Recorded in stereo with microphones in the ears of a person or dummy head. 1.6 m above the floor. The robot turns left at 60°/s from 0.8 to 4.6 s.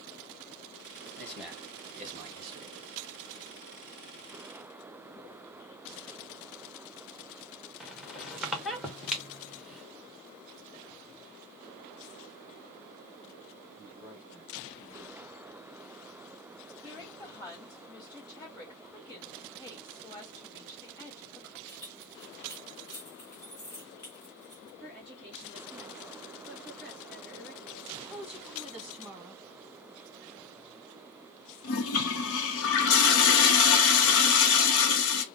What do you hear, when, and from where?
1.2 s a man speaking: 15° left, 2 m; by 2.8 s 85° right, 2 m
7.8 s a squeak: centre (ahead or behind), 0.9 m
13.8 s a man speaking: centre (ahead or behind), 1.6 m
16.8 s a woman speaking: 20° left (ahead or behind), 3.5 m
21.7 s keys jangling: 5° left (ahead or behind), 3 m
24.8 s a woman speaking: 5° left (ahead or behind), 3.5 m
27.9 s a woman speaking: 5° right (ahead or behind), 1.4 m
31.6 s a toilet flushing: 65° left (ahead or behind), 0.7 m